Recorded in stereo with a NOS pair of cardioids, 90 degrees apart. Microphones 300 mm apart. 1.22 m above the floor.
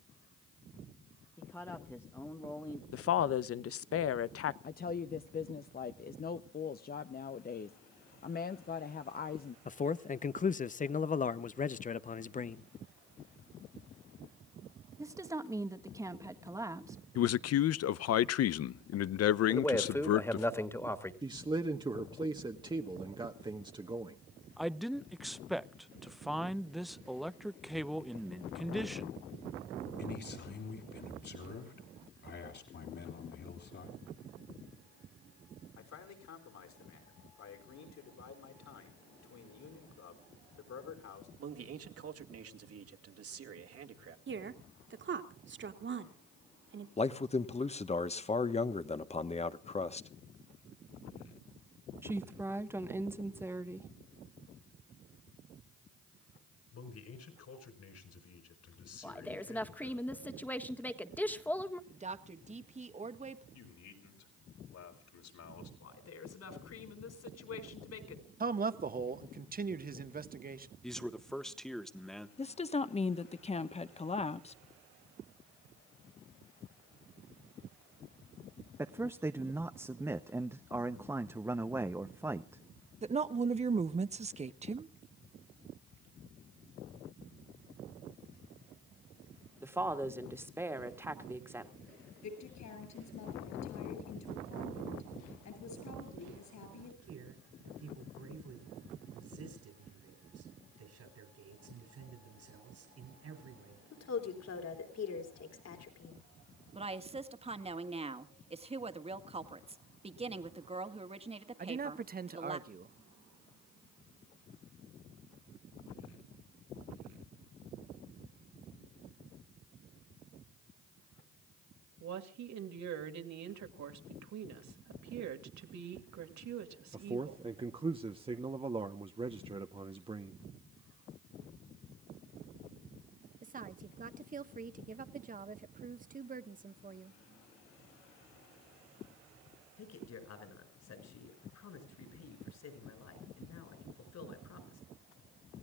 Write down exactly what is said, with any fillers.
He cut up his own rolling. The fathers in despair attacked. I tell you, this business life is no fool's job nowadays. A man's got to have eyes. And a fourth and conclusive signal of alarm was registered upon his brain. This does not mean that the camp had collapsed. He was accused of high treason in endeavoring in the way to of subvert. Food, I have nothing to offer you. He slid into her place at table and got things to going. I didn't expect to find this electric cable in mint condition. Any sign we've been observed? I asked my men on the hillside. I finally compromised the matter by agreeing to divide my time between the Union Club, the Berbert House. Among the ancient cultured nations of Egypt and Assyria, handicraft. Here, the clock struck one. And life within Pellucidar is far younger than upon the outer crust. She thrived on insincerity. Among the ancient cultured nations of Egypt and Assyria. Why, there's enough cream in this situation to make a dish full of... Doctor D P Ordway. You needn't, laughed Miss Malice. Why, there's enough cream in this situation to make it... Tom left the hole and continued his investigation. These were the first tears in man. This does not mean that the camp had collapsed. At first they do not submit and are inclined to run away or fight. That not one of your movements escaped him? The fathers in despair attacked the exempt. Victor Carrington's mother retired into a convent and was probably as happy as here. People bravely resisted the invaders. They shut their gates and defended themselves in every way. Who told you, Clodagh, that Peters takes atropine? What I insist upon knowing now is who are the real culprits, beginning with the girl who originated the paper. I do not pretend to argue. What he endured in the intercourse between us appeared to be gratuitous. A fourth evil. and conclusive signal of alarm was registered upon his brain. Besides, you've got to feel free to give up the job if it proves too burdensome for you. Take it, dear Avenant, said she. I promised to repay you for saving my life, and now I can fulfill my promise.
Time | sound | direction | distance
1.4 | a man speaking | 10° left | 1.0 m
2.9 | a woman speaking | 50° left | 0.7 m
4.6 | a woman speaking | 30° left | 0.7 m
9.7 | a man speaking | 30° left | 0.7 m
15.0 | a woman speaking | 10° right | 1.7 m
17.1 | a man speaking | 60° left | 0.6 m
19.5 | a man speaking | 10° left | 2 m
21.2 | a man speaking | 15° right | 1.2 m
24.6 | a man speaking | straight ahead | 0.6 m
30.0 | a man speaking | 50° left | 3 m
35.8 | a man speaking | 65° left | 5 m
41.4 | a man speaking | 55° right | 2.5 m
44.3 | a woman speaking | 40° right | 2.5 m
47.0 | a man speaking | 20° left | 1.2 m
52.0 | a woman speaking | 10° right | 1.3 m
56.7 | a man speaking | 55° left | 4.5 m
59.0 | a woman speaking | 5° left | 1.6 m
61.9 | a woman speaking | 25° right | 1.6 m
63.5 | a man speaking | 65° left | 4.5 m
65.8 | a woman speaking | 55° left | 4.5 m
68.4 | a man speaking | 30° right | 1.4 m
70.8 | a man speaking | straight ahead | 1.4 m
72.4 | a woman speaking | 20° left | 1.2 m
78.8 | a man speaking | 10° right | 0.7 m
83.0 | a woman speaking | 25° right | 0.7 m
89.6 | a woman speaking | 10° right | 1.9 m
92.2 | a woman speaking | 70° left | 8 m
97.0 | a man speaking | 60° right | 3.5 m
103.9 | a woman speaking | 60° left | 3.5 m
106.8 | a woman speaking | 20° right | 1.8 m
111.6 | a man speaking | 30° right | 0.9 m
122.0 | a woman speaking | 70° right | 2.5 m
126.9 | a man speaking | 20° right | 0.9 m
133.4 | a woman speaking | 30° right | 1.3 m
139.8 | a man speaking | 60° left | 5.5 m